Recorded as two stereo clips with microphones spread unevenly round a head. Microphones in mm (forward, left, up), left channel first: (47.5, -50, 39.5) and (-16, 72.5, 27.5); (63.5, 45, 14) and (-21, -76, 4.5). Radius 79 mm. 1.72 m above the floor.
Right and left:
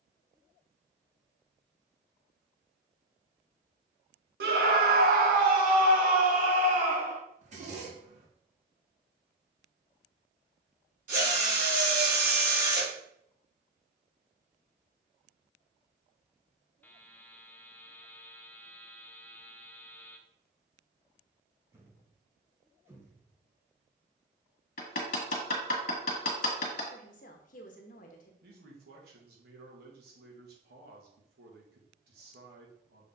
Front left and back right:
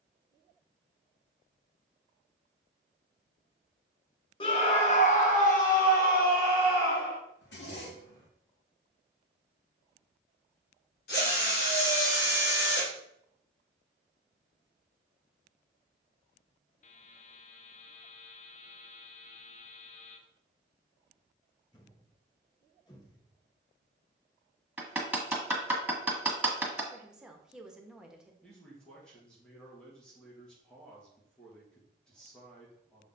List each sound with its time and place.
4.4 s a scream: 110° left, 1.1 m; by 7.2 s 85° left, 2.5 m
7.4 s a zipper: 80° left, 1.7 m
11.1 s a drill: 90° left, 2.5 m
16.8 s a buzzer: 15° left, 0.7 m
21.7 s a thud: 50° left, 1.1 m
24.8 s hammering: 45° right, 1.6 m
26.9 s a woman speaking: 40° right, 1.2 m
28.4 s a man speaking: 140° left, 2 m